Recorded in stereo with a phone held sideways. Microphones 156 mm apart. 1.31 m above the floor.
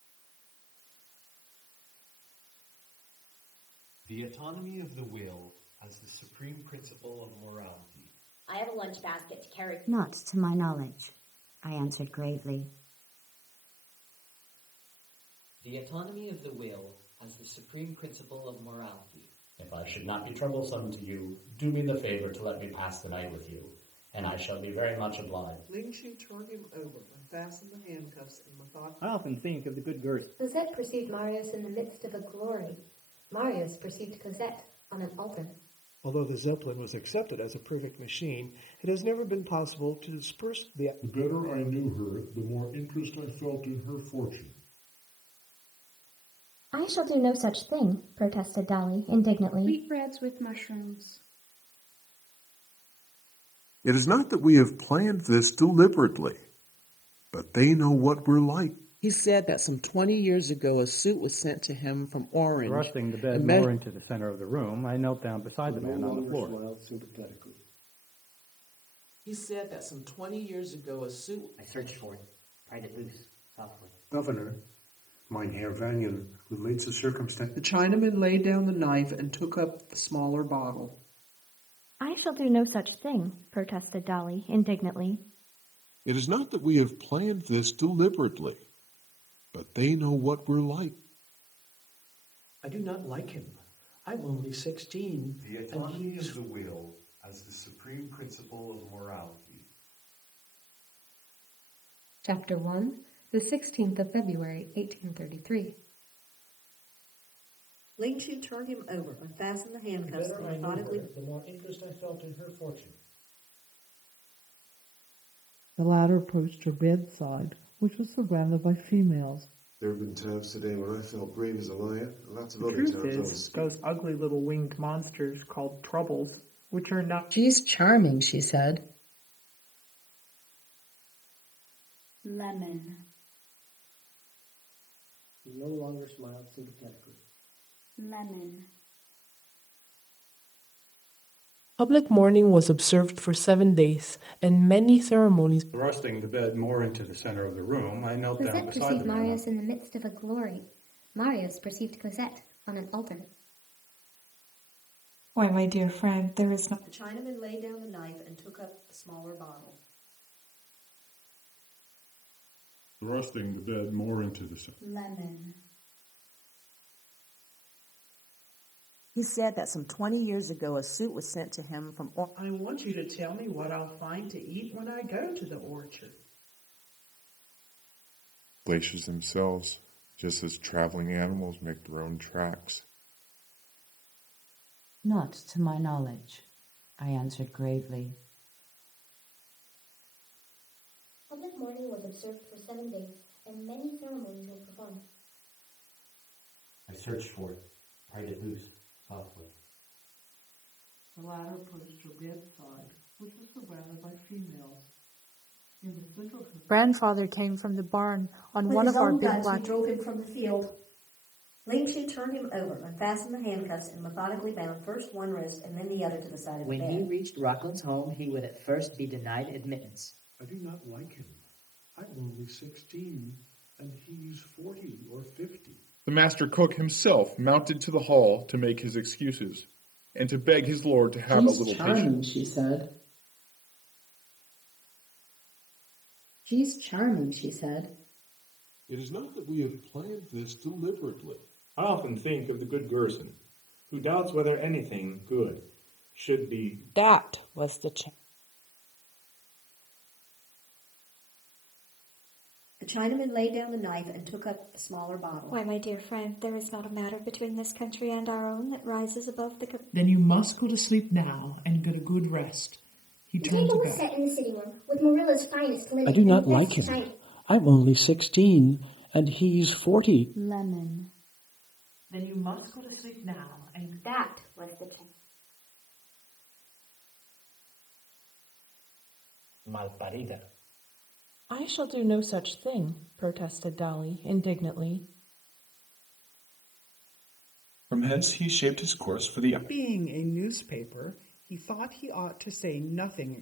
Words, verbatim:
The autonomy of the will as the supreme principle of morality. I have a lunch basket to carry. Not to my knowledge, I answered gravely. The autonomy of the will as the supreme principle of morality. If I should not be troublesome to you, do me the favor to let me pass the night with you, and I shall be very much obliged. Ling Shi turned him over and fastened the handcuffs and methodically. I often think of the good girth. Cosette perceived Marius in the midst of a glory. Marius perceived Cosette on an altar. Although the Zeppelin was accepted as a perfect machine, it has never been possible to disperse the... The better I knew her, the more interest I felt in her fortune. I shall do no such thing, protested Dolly indignantly. Sweetbreads with mushrooms. It is not that we have planned this deliberately, but they know what we're like. He said that some twenty years ago a suit was sent to him from Orange. Thrusting the bed more into the center of the room, I knelt down beside the man on the floor. Sympathetically. He said that some twenty years ago a suit... I searched for it, pried it loose, softly. Governor, Mynheer Vanion relates the circumstance. The Chinaman laid down the knife and took up the smaller bottle. I shall do no such thing, protested Dolly indignantly. It is not that we have planned this deliberately, but they know what we're like. I do not like him. I'm only sixteen. The autonomy of the will as the supreme principle of morality. Chapter one, the sixteenth of February, eighteen thirty-three. Ling Shi turned him over and fastened the handcuffs the better methodically. I knew her, the more interest I felt in her fortune. The latter approached her bedside, which was surrounded by females. There have been times today when I felt brave as a lion, and lots of the other times I was... those ugly little winged monsters called troubles, which are not... She's charming, she said. Lemon. He no longer smiled sympathetically. Lemon. Public mourning was observed for seven days, and many ceremonies. Thrusting the bed more into the center of the room, I knelt Cosette down beside perceived the Marius in the midst of a glory. Marius perceived Cosette on an altar. Why, my dear friend, there is no... The Chinaman laid down the knife and took up a smaller bottle. Thrusting the bed more into the center. Lemon. He said that some twenty years ago a suit was sent to him from... Or- I want you to tell me what I'll find to eat when I go to the orchard. Glaciers themselves, just as traveling animals make their own tracks. Not to my knowledge, I answered gravely. Public mourning was observed for seven days, and many ceremonies were performed. I searched for it, pried it loose. Softly. The latter approached her bedside, which was surrounded by females. In the center of her grandfather came from the barn on With one of our big black. We drove him from the field. Ling Shi turned him over and fastened the handcuffs and methodically bound first one wrist and then the other to the side of when the bed. When he reached Rockland's home, he would at first be denied admittance. I do not like him. I'm only sixteen, and he's forty or fifty. The master cook himself mounted to the hall to make his excuses, and to beg his lord to have She's a little charming, patience. She said. She's charming, she said. It is not that we have planned this deliberately. I often think of the good Gerson, who doubts whether anything good should be... That was the ch- The Chinaman laid down the knife and took up a smaller bottle. Why, my dear friend, there is not a matter between this country and our own that rises above the... Co- then you must go to sleep now and get a good rest. He the turned to bed. The table was set in the sitting room with Morilla's finest linen. I do not like him. China. I'm only sixteen, and he's forty. Lemon. Then you must go to sleep now, and that was the... Ch- Malparida. I shall do no such thing, protested Dolly indignantly. From hence he shaped his course for the... Being a newspaper, he thought he ought to say nothing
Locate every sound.
4.0 s a man speaking: 50° right (ahead or behind), 4 m; by 8.1 s 60° right (ahead or behind), 6 m
8.5 s a woman speaking: 35° left (ahead or behind), 4 m
9.9 s a woman speaking: 15° right (ahead or behind), 1.2 m
15.6 s a man speaking: 35° right (ahead or behind), 5.5 m
19.6 s a man speaking: 40° left (ahead or behind), 6 m
25.7 s a woman speaking: 70° right (ahead or behind), 4.5 m
29.0 s a man speaking: 55° right (ahead or behind), 0.9 m
30.4 s a woman speaking: 65° right (ahead or behind), 5 m
36.0 s a man speaking: 50° left (ahead or behind), 1.3 m
41.0 s a man speaking: 55° left (ahead or behind), 2.5 m
46.7 s a woman speaking: 25° right (ahead or behind), 1.1 m
49.7 s a woman speaking: 75° right (ahead or behind), 2.5 m
53.9 s a man speaking: 15° left (ahead or behind), 0.8 m
59.0 s a woman speaking: 80° left, 0.5 m
62.7 s a man speaking: 10° right (ahead or behind), 0.8 m
65.7 s a man speaking: 55° right (ahead or behind), 4 m
69.3 s a woman speaking: 5° right (ahead or behind), 4 m
71.6 s a man speaking: 85° right, 8 m
74.1 s a man speaking: 20° left (ahead or behind), 3 m
77.6 s a woman speaking: 75° right (ahead or behind), 1.9 m
82.0 s a woman speaking: 10° right (ahead or behind), 1.2 m
86.1 s a man speaking: 45° right (ahead or behind), 0.7 m
92.6 s a man speaking: centre (ahead or behind), 3.5 m
95.4 s a man speaking: 20° left (ahead or behind), 7.5 m
102.2 s a woman speaking: 75° right (ahead or behind), 1.9 m
108.0 s a woman speaking: 60° right (ahead or behind), 3 m
110.1 s a man speaking: 40° left (ahead or behind), 5.5 m
115.8 s a woman speaking: 60° right (ahead or behind), 0.6 m
119.8 s a man speaking: 25° right (ahead or behind), 4.5 m
122.6 s a woman speaking: 15° right (ahead or behind), 2.5 m
127.3 s a woman speaking: 80° left, 0.9 m
132.2 s a woman speaking: 10° right (ahead or behind), 3.5 m
135.4 s a man speaking: 55° right (ahead or behind), 3 m
138.0 s a woman speaking: 10° left (ahead or behind), 2.5 m
141.8 s a woman speaking: centre (ahead or behind), 0.7 m
145.7 s a man speaking: 80° right, 3 m
148.4 s a woman speaking: 70° right (ahead or behind), 2 m
155.4 s a woman speaking: 40° right (ahead or behind), 2.0 m
156.8 s a woman speaking: centre (ahead or behind), 6.5 m
163.0 s a man speaking: 60° left (ahead or behind), 2 m
164.8 s a woman speaking: 20° left (ahead or behind), 8.5 m
169.2 s a woman speaking: 20° left (ahead or behind), 0.9 m
172.4 s a woman speaking: 75° right (ahead or behind), 6.5 m
178.7 s a man speaking: 60° right (ahead or behind), 0.7 m
185.0 s a woman speaking: 20° right (ahead or behind), 1.1 m
191.3 s a woman speaking: 30° left (ahead or behind), 6.5 m
196.9 s a man speaking: 45° left (ahead or behind), 8.5 m
201.2 s a woman speaking: 10° left (ahead or behind), 9.5 m
206.7 s a woman speaking: 20° right (ahead or behind), 0.6 m
208.7 s a woman speaking: 20° left (ahead or behind), 9.5 m
211.7 s a woman speaking: 15° left (ahead or behind), 8.5 m
216.6 s a man speaking: 75° right (ahead or behind), 3 m
220.4 s a man speaking: 85° right, 4.5 m
226.1 s a man speaking: 70° right (ahead or behind), 0.9 m
231.3 s a woman speaking: 30° right (ahead or behind), 2.5 m
236.5 s a woman speaking: 60° right (ahead or behind), 2.5 m
238.9 s a man speaking: 45° right (ahead or behind), 5 m
241.8 s a man speaking: 45° right (ahead or behind), 3 m
247.0 s a woman speaking: 40° left (ahead or behind), 0.6 m
252.8 s a woman speaking: 60° right (ahead or behind), 3 m
255.5 s a woman speaking: 35° left (ahead or behind), 2 m
259.9 s a woman speaking: 60° left (ahead or behind), 2 m
263.4 s a woman speaking: 65° right (ahead or behind), 5 m
266.1 s a man speaking: 35° left (ahead or behind), 0.6 m
270.4 s a woman speaking: 25° right (ahead or behind), 1.2 m
272.1 s a woman speaking: 10° right (ahead or behind), 8 m
274.1 s a woman speaking: 10° left (ahead or behind), 4.5 m
279.7 s a man speaking: 50° right (ahead or behind), 2.5 m
281.5 s a woman speaking: 35° right (ahead or behind), 1.3 m
287.9 s a man speaking: 40° right (ahead or behind), 1.9 m
289.7 s a woman speaking: 60° left (ahead or behind), 1.2 m